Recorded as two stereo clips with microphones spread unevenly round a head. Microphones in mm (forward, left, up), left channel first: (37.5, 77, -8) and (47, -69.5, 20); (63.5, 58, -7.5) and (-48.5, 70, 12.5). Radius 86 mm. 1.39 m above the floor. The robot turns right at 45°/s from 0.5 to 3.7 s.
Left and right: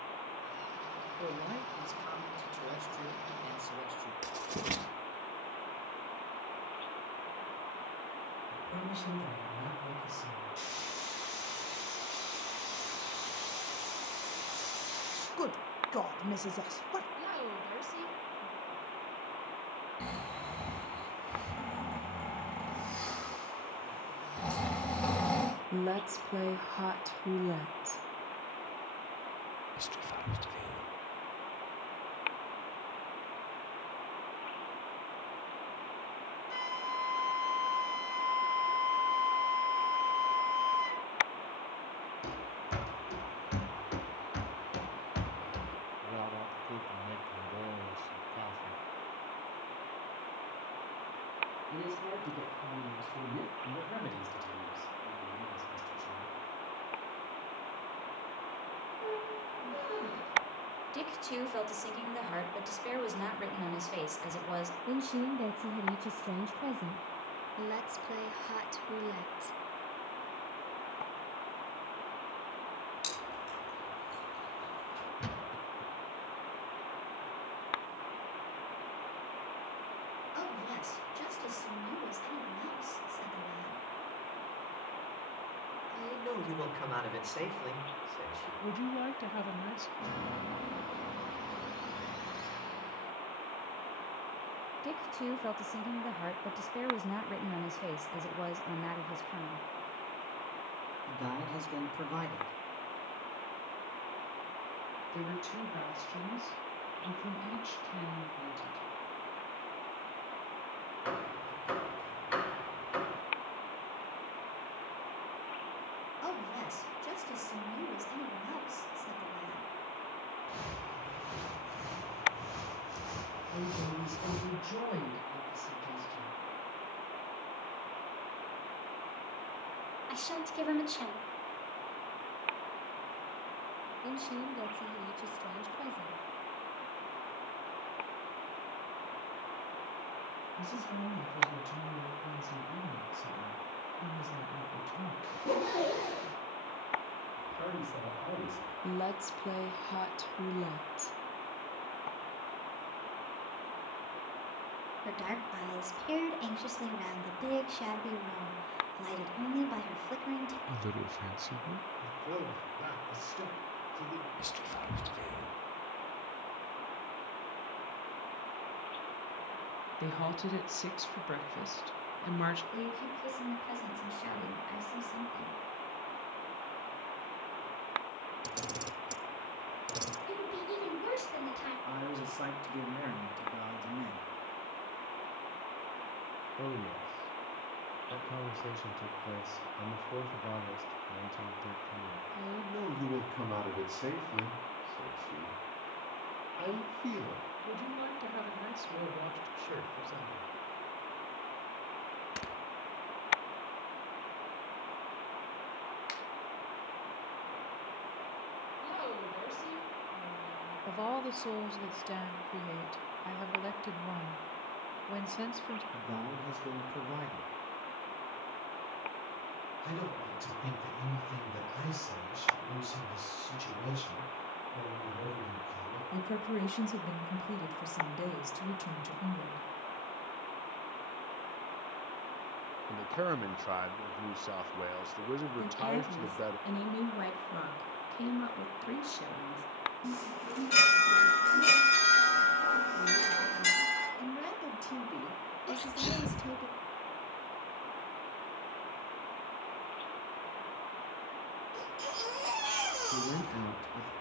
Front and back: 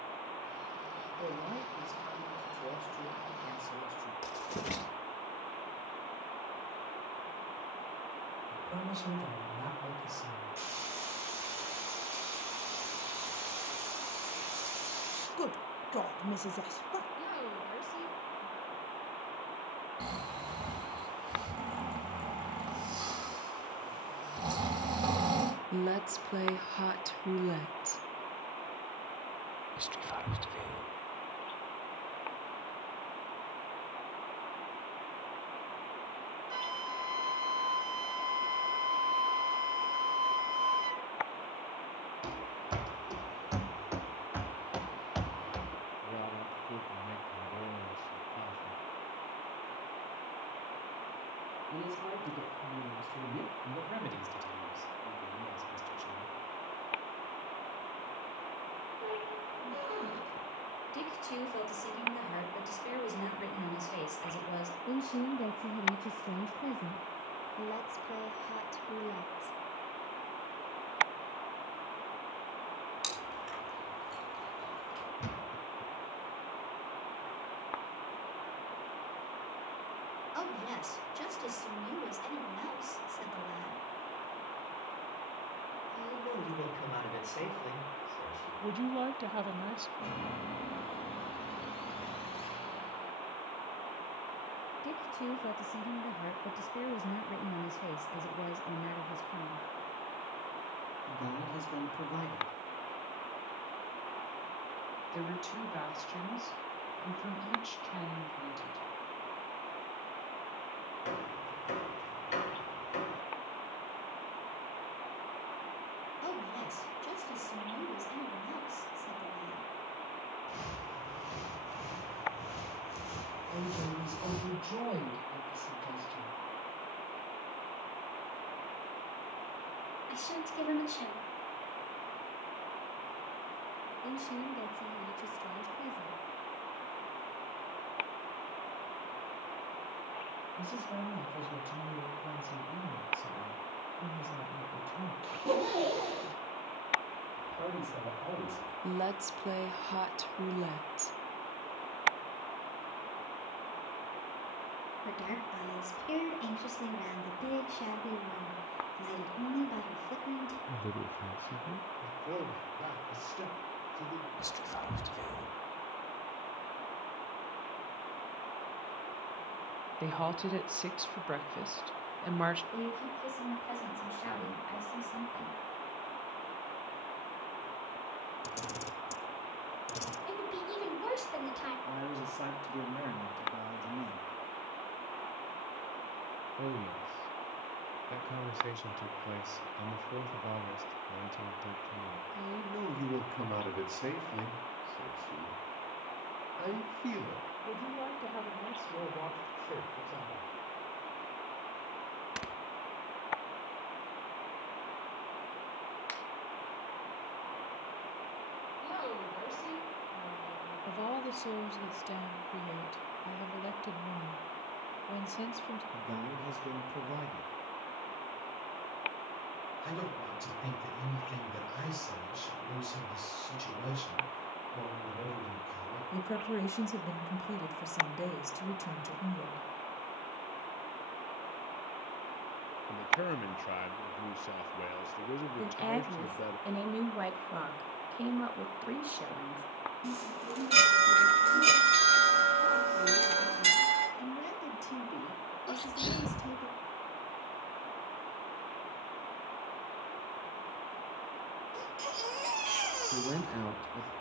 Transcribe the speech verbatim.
Her life was common to terrestrial and ancestral beings. I promise you that will not make a sound. Good God, Missus Esper! Hello, Darcy. Let's play hot roulette. Mystery Files T V. Brought up people making bread and coffee. It is hard to get criminals to admit. And what remedies did you use? Oh, yes, Mister Chair. Dick, too, felt a sinking of the heart, but despair was not written on his face, as it was when she and Betsy had each a strange present. Let's play hot roulette. Oh, yes, just as soon you as anyone else, said the lad. I know you will come out of it safely, said she. Would you like to have a nice... Dick, too, felt a sinking of the heart, but despair was not written on his face, as it was in that of his crime. God has been provided. There were two bastions, and from each cannon pointed. Oh, yes, just as soon you as anyone else, said the lad. A J was overjoyed at the suggestion. I shan't give him a chill. Then she and Betsy had each a strange present. Missus Van Leaf has yet to know your Wednesday evening, sir, and has not yet returned. Party set up already, sir. Let's play hot roulette. Her dark eyes peered anxiously around the big, shabby room, lighted only by her flickering taper. A little fanciful. Well, that a step to the... Mystery Files T V. They halted at six for breakfast, and marched... Will you keep kissing the presents and shouting, I see something? It would be even worse than the time... I was a sight to give merriment to gods and men. Oh, yes. That conversation took place on the fourth of August, nineteen thirteen. I know you will come out of it safely, said she. I feel it. Would you like to have a nice well-washed shirt for Sunday? Hello, Darcy. Hello, Naomi. Of all the souls that stand create, I have elected one. When sense from... God has been provided. I don't want to think that anything that I say should lose him his situation, or whatever you call it. Where preparations had been completed for some days to return to England. In the Curraman tribe of New South Wales, the wizard retires to the bed of... in a new white frock, came up with three shillings. And rapid T V, as is always taken... He went out with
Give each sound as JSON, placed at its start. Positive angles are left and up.
{"t": 1.2, "sound": "a man speaking", "azimuth_deg": -145, "distance_m": 1.7}
{"t": 4.2, "sound": "writing", "azimuth_deg": -60, "distance_m": 2.0}
{"t": 8.5, "sound": "a man speaking", "azimuth_deg": 115, "distance_m": 6.5}
{"t": 10.6, "sound": "frying", "azimuth_deg": 105, "distance_m": 8.5}
{"t": 15.4, "sound": "a woman speaking", "azimuth_deg": 30, "distance_m": 1.3}
{"t": 17.2, "sound": "a woman speaking", "azimuth_deg": -50, "distance_m": 1.8}
{"t": 20.0, "sound": "snoring", "azimuth_deg": -175, "distance_m": 1.3}
{"t": 25.7, "sound": "a woman speaking", "azimuth_deg": -160, "distance_m": 0.8}
{"t": 29.8, "sound": "whispering", "azimuth_deg": 90, "distance_m": 0.7}
{"t": 36.5, "sound": "a flute", "azimuth_deg": 135, "distance_m": 2.5}
{"t": 42.2, "sound": "running footsteps", "azimuth_deg": 140, "distance_m": 4.0}
{"t": 46.0, "sound": "a man speaking", "azimuth_deg": -45, "distance_m": 1.5}
{"t": 51.7, "sound": "a woman speaking", "azimuth_deg": -130, "distance_m": 3.5}
{"t": 53.6, "sound": "a man speaking", "azimuth_deg": 165, "distance_m": 3.0}
{"t": 59.0, "sound": "a squeak", "azimuth_deg": 155, "distance_m": 3.5}
{"t": 60.9, "sound": "a woman speaking", "azimuth_deg": 0, "distance_m": 4.5}
{"t": 64.9, "sound": "a woman speaking", "azimuth_deg": -40, "distance_m": 1.1}
{"t": 67.6, "sound": "a woman speaking", "azimuth_deg": -60, "distance_m": 0.8}
{"t": 73.0, "sound": "chewing", "azimuth_deg": 85, "distance_m": 7.0}
{"t": 75.2, "sound": "a thud", "azimuth_deg": 5, "distance_m": 4.0}
{"t": 80.3, "sound": "a woman speaking", "azimuth_deg": 85, "distance_m": 4.5}
{"t": 85.9, "sound": "a man speaking", "azimuth_deg": 5, "distance_m": 5.5}
{"t": 88.6, "sound": "a woman speaking", "azimuth_deg": 125, "distance_m": 0.8}
{"t": 90.0, "sound": "a chime", "azimuth_deg": 30, "distance_m": 2.5}
{"t": 94.8, "sound": "a woman speaking", "azimuth_deg": 0, "distance_m": 0.6}
{"t": 101.1, "sound": "a man speaking", "azimuth_deg": -5, "distance_m": 1.9}
{"t": 105.1, "sound": "a woman speaking", "azimuth_deg": 85, "distance_m": 9.0}
{"t": 111.0, "sound": "hammering", "azimuth_deg": 10, "distance_m": 4.5}
{"t": 116.2, "sound": "a woman speaking", "azimuth_deg": 20, "distance_m": 4.0}
{"t": 120.5, "sound": "footsteps", "azimuth_deg": 15, "distance_m": 5.5}
{"t": 123.5, "sound": "a woman speaking", "azimuth_deg": 135, "distance_m": 8.0}
{"t": 130.1, "sound": "a woman speaking", "azimuth_deg": 5, "distance_m": 4.0}
{"t": 134.0, "sound": "a woman speaking", "azimuth_deg": -25, "distance_m": 2.0}
{"t": 140.6, "sound": "a woman speaking", "azimuth_deg": 100, "distance_m": 9.0}
{"t": 145.2, "sound": "a zipper", "azimuth_deg": 145, "distance_m": 6.0}
{"t": 147.4, "sound": "a man speaking", "azimuth_deg": 135, "distance_m": 7.5}
{"t": 148.8, "sound": "a woman speaking", "azimuth_deg": 145, "distance_m": 0.8}
{"t": 155.1, "sound": "a woman speaking", "azimuth_deg": 0, "distance_m": 3.5}
{"t": 160.7, "sound": "a man speaking", "azimuth_deg": -80, "distance_m": 0.7}
{"t": 162.0, "sound": "a man speaking", "azimuth_deg": -135, "distance_m": 3.0}
{"t": 164.4, "sound": "whispering", "azimuth_deg": 60, "distance_m": 1.7}
{"t": 170.0, "sound": "a woman speaking", "azimuth_deg": 95, "distance_m": 1.3}
{"t": 172.7, "sound": "a woman speaking", "azimuth_deg": 65, "distance_m": 7.0}
{"t": 178.4, "sound": "a camera shutter", "azimuth_deg": -20, "distance_m": 0.8}
{"t": 180.3, "sound": "a woman speaking", "azimuth_deg": 85, "distance_m": 10.0}
{"t": 181.8, "sound": "a man speaking", "azimuth_deg": -130, "distance_m": 2.5}
{"t": 186.6, "sound": "a man speaking", "azimuth_deg": 165, "distance_m": 1.1}
{"t": 192.3, "sound": "a man speaking", "azimuth_deg": -155, "distance_m": 2.5}
{"t": 197.6, "sound": "a woman speaking", "azimuth_deg": -85, "distance_m": 2.5}
{"t": 202.4, "sound": "snoring", "azimuth_deg": 100, "distance_m": 0.9}
{"t": 206.1, "sound": "a finger snap", "azimuth_deg": 70, "distance_m": 2.5}
{"t": 208.8, "sound": "a woman speaking", "azimuth_deg": 50, "distance_m": 6.5}
{"t": 210.9, "sound": "a woman speaking", "azimuth_deg": 15, "distance_m": 1.1}
{"t": 215.9, "sound": "a man speaking", "azimuth_deg": -165, "distance_m": 1.4}
{"t": 219.8, "sound": "a man speaking", "azimuth_deg": 75, "distance_m": 8.5}
{"t": 226.1, "sound": "a woman speaking", "azimuth_deg": 60, "distance_m": 2.0}
{"t": 232.9, "sound": "a man speaking", "azimuth_deg": -20, "distance_m": 0.6}
{"t": 235.6, "sound": "a woman speaking", "azimuth_deg": 95, "distance_m": 2.5}
{"t": 240.0, "sound": "a chime", "azimuth_deg": 150, "distance_m": 4.5}
{"t": 244.2, "sound": "a woman speaking", "azimuth_deg": 10, "distance_m": 3.5}
{"t": 245.7, "sound": "a sneeze", "azimuth_deg": 40, "distance_m": 1.2}
{"t": 251.7, "sound": "a baby crying", "azimuth_deg": -150, "distance_m": 4.0}
{"t": 253.1, "sound": "a man speaking", "azimuth_deg": 95, "distance_m": 1.3}